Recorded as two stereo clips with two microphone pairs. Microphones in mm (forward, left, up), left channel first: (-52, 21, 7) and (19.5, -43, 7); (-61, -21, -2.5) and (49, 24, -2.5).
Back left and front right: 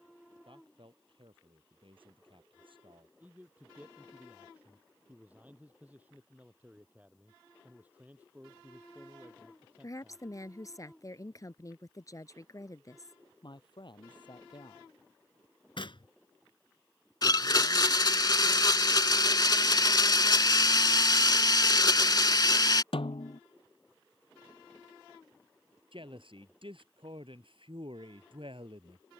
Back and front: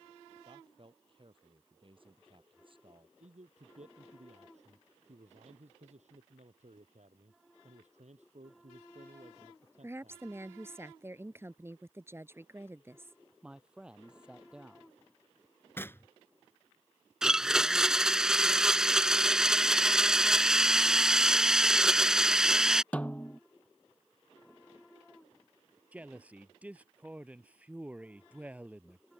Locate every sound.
0.5 s a man speaking: 20° right
3.2 s a man speaking: 30° left
9.8 s a woman speaking: 90° left
13.4 s a man speaking: 105° left
15.8 s knocking: 135° left
17.2 s a blender: 105° left
22.9 s a snare drum: 125° left
25.9 s a man speaking: 55° right